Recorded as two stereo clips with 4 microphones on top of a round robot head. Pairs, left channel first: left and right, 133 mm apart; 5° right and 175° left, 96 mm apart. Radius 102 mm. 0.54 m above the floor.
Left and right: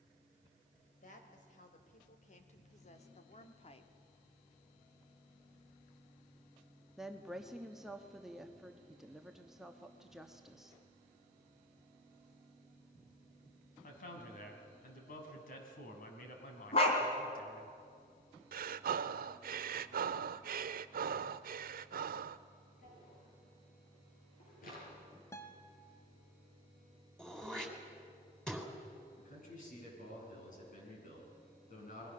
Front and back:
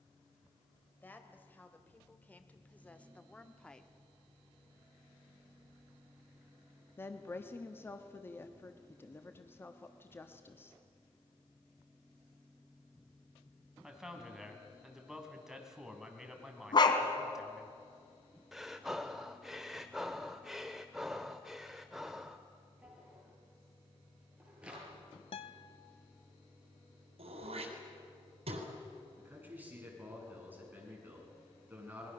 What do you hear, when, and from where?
1.0 s a woman speaking: 65° left, 3 m; by 3.9 s 75° left, 1.4 m
7.0 s a woman speaking: 10° right, 1.3 m
13.8 s a man speaking: 90° left, 4 m
16.7 s a dog barking: 35° left, 2.5 m
18.5 s breathing: 95° right, 0.6 m
22.8 s a drawer: 100° left, 8.5 m
25.3 s a guitar: 15° left, 0.9 m
27.2 s throat clearing: 175° left, 3.5 m
29.2 s a man speaking: 105° left, 7.5 m